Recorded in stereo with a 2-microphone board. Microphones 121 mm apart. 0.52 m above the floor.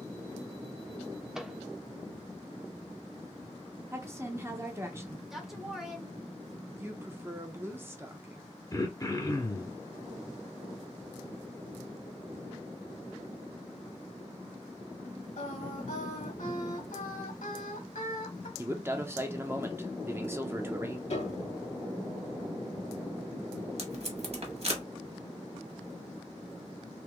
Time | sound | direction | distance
1.4 | a microwave | 5° right (ahead or behind) | 0.6 m
3.9 | a woman speaking | 20° right (ahead or behind) | 0.9 m
5.3 | a woman speaking | 5° right (ahead or behind) | 1.3 m
6.7 | a woman speaking | 20° right (ahead or behind) | 0.8 m
8.7 | throat clearing | 30° left (ahead or behind) | 0.8 m
15.4 | singing | 85° left | 1.0 m
18.6 | a man speaking | 20° right (ahead or behind) | 0.6 m
21.1 | a piano | 60° left (ahead or behind) | 0.8 m
23.8 | tape being pulled | 55° right (ahead or behind) | 1.3 m